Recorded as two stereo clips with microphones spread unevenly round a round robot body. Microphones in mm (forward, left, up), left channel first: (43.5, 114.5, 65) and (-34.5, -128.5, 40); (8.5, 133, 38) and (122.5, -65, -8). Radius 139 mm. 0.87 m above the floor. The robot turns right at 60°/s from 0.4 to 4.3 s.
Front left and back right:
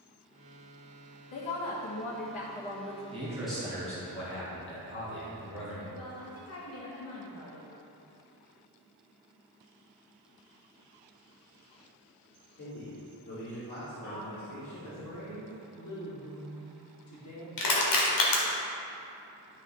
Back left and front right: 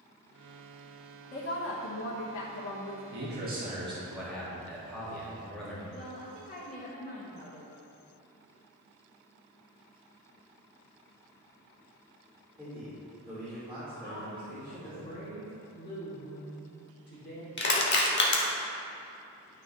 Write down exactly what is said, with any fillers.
They got up and wandered back along the... The interest centers in what happened at Poly and the Brotherhood. Well, I think I've made up my mind about it. Indeed. Will you pass my conversation as a brave little today?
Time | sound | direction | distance
1.3 | a woman speaking | 70° left | 1.3 m
3.1 | a man speaking | 45° right | 1.9 m
5.9 | a woman speaking | 60° left | 1.2 m
12.6 | a man speaking | 30° left | 2.5 m
14.0 | a woman speaking | 75° left | 3 m
17.6 | crushing | 80° left | 1.5 m